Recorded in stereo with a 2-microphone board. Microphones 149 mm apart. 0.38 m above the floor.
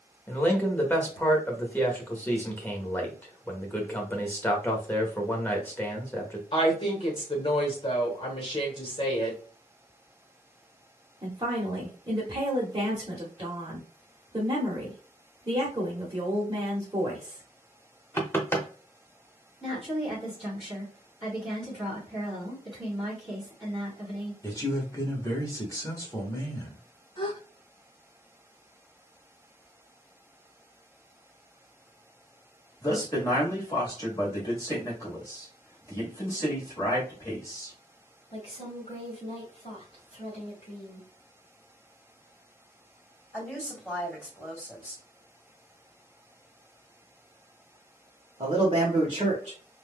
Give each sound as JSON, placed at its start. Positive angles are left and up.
{"t": 0.3, "sound": "a man speaking", "side_deg": 10, "distance_m": 1.0}
{"t": 6.5, "sound": "a woman speaking", "side_deg": 35, "distance_m": 1.3}
{"t": 11.2, "sound": "a woman speaking", "side_deg": -25, "distance_m": 1.0}
{"t": 18.2, "sound": "knocking", "side_deg": 15, "distance_m": 0.6}
{"t": 19.6, "sound": "a woman speaking", "side_deg": 0, "distance_m": 1.4}
{"t": 24.4, "sound": "a man speaking", "side_deg": 20, "distance_m": 1.0}
{"t": 27.2, "sound": "a gasp", "side_deg": 35, "distance_m": 0.6}
{"t": 32.8, "sound": "a man speaking", "side_deg": 25, "distance_m": 1.6}
{"t": 38.3, "sound": "a woman speaking", "side_deg": 45, "distance_m": 1.4}
{"t": 43.3, "sound": "a woman speaking", "side_deg": 10, "distance_m": 2.0}
{"t": 48.4, "sound": "a man speaking", "side_deg": -35, "distance_m": 1.1}